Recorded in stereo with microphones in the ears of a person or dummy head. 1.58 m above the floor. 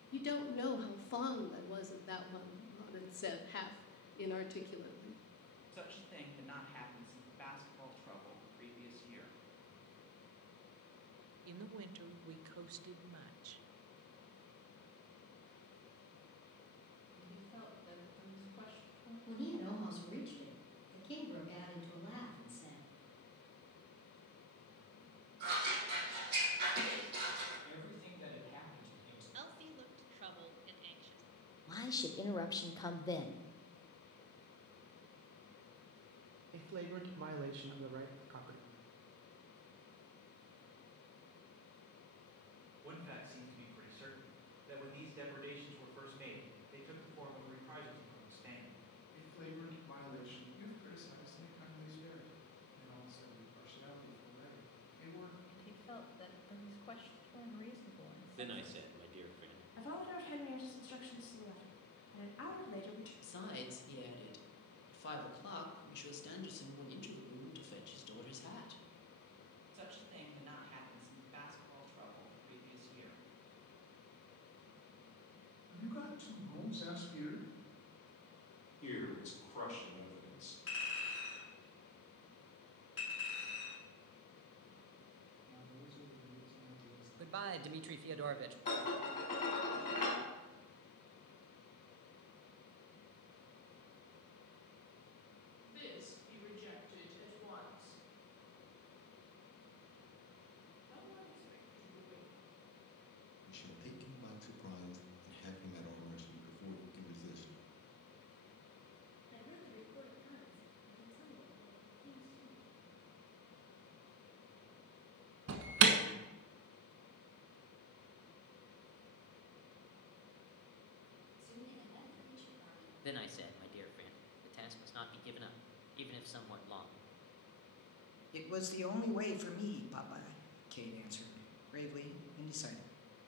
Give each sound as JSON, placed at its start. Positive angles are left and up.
{"t": 0.1, "sound": "a woman speaking", "side_deg": 50, "distance_m": 0.7}
{"t": 5.7, "sound": "a woman speaking", "side_deg": 5, "distance_m": 1.6}
{"t": 11.4, "sound": "a woman speaking", "side_deg": -70, "distance_m": 0.5}
{"t": 17.1, "sound": "a woman speaking", "side_deg": 30, "distance_m": 3.0}
{"t": 19.3, "sound": "a woman speaking", "side_deg": 30, "distance_m": 3.5}
{"t": 25.4, "sound": "scissors", "side_deg": -55, "distance_m": 4.0}
{"t": 27.6, "sound": "a man speaking", "side_deg": 45, "distance_m": 3.5}
{"t": 29.3, "sound": "a woman speaking", "side_deg": -40, "distance_m": 0.9}
{"t": 31.7, "sound": "a woman speaking", "side_deg": 15, "distance_m": 0.6}
{"t": 36.5, "sound": "a man speaking", "side_deg": -60, "distance_m": 0.7}
{"t": 42.8, "sound": "a man speaking", "side_deg": -15, "distance_m": 4.0}
{"t": 49.1, "sound": "a man speaking", "side_deg": 60, "distance_m": 2.5}
{"t": 50.6, "sound": "a man speaking", "side_deg": 60, "distance_m": 2.0}
{"t": 55.5, "sound": "a woman speaking", "side_deg": 30, "distance_m": 1.1}
{"t": 58.4, "sound": "a man speaking", "side_deg": -35, "distance_m": 1.0}
{"t": 59.8, "sound": "a woman speaking", "side_deg": 70, "distance_m": 1.2}
{"t": 63.2, "sound": "a woman speaking", "side_deg": 55, "distance_m": 1.5}
{"t": 69.7, "sound": "a woman speaking", "side_deg": -35, "distance_m": 2.5}
{"t": 75.7, "sound": "a man speaking", "side_deg": 60, "distance_m": 3.0}
{"t": 78.8, "sound": "a man speaking", "side_deg": 35, "distance_m": 3.0}
{"t": 80.7, "sound": "a clink", "side_deg": 80, "distance_m": 3.0}
{"t": 85.5, "sound": "a man speaking", "side_deg": 25, "distance_m": 3.0}
{"t": 87.2, "sound": "a man speaking", "side_deg": -65, "distance_m": 0.7}
{"t": 88.7, "sound": "dishes clattering", "side_deg": 40, "distance_m": 2.5}
{"t": 95.6, "sound": "a woman speaking", "side_deg": 65, "distance_m": 3.5}
{"t": 100.8, "sound": "a man speaking", "side_deg": 90, "distance_m": 4.5}
{"t": 103.5, "sound": "a man speaking", "side_deg": 60, "distance_m": 1.5}
{"t": 109.3, "sound": "a woman speaking", "side_deg": 35, "distance_m": 2.5}
{"t": 115.5, "sound": "an alarm", "side_deg": -65, "distance_m": 1.1}
{"t": 121.4, "sound": "a woman speaking", "side_deg": 75, "distance_m": 4.0}
{"t": 123.0, "sound": "a man speaking", "side_deg": 75, "distance_m": 0.7}
{"t": 128.3, "sound": "a man speaking", "side_deg": 70, "distance_m": 0.9}